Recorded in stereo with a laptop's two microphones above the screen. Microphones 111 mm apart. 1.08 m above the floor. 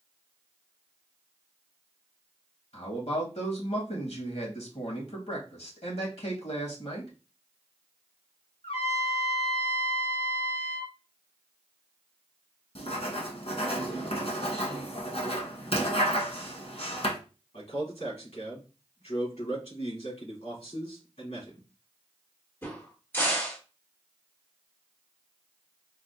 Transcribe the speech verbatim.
How about those muffins you had this morning for breakfast and that cake last night? I called a taxicab, drove direct to the executive offices, and met him.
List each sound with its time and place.
2.7 s a man speaking: 75° left (ahead or behind), 1.6 m
8.6 s a trumpet: 65° left (ahead or behind), 1.6 m
12.8 s writing: 60° left (ahead or behind), 1.2 m
17.5 s a man speaking: 80° left, 2.5 m
22.6 s a crack: 20° left (ahead or behind), 1.1 m